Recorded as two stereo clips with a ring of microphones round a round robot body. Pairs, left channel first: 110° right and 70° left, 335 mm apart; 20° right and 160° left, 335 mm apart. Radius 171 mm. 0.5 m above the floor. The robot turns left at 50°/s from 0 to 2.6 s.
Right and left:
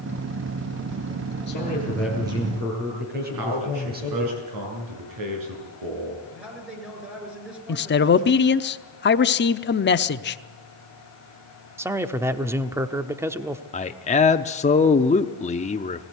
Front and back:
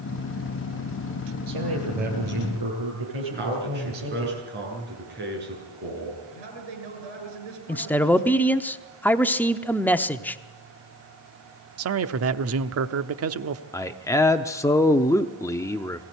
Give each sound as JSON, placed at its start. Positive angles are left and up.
{"t": 1.5, "sound": "a man speaking", "azimuth_deg": -170, "distance_m": 8.0}
{"t": 3.3, "sound": "a man speaking", "azimuth_deg": 100, "distance_m": 7.5}
{"t": 6.3, "sound": "a man speaking", "azimuth_deg": 155, "distance_m": 7.5}
{"t": 7.7, "sound": "a man speaking", "azimuth_deg": -100, "distance_m": 0.8}
{"t": 11.8, "sound": "a man speaking", "azimuth_deg": 145, "distance_m": 0.9}
{"t": 13.7, "sound": "a man speaking", "azimuth_deg": -90, "distance_m": 0.7}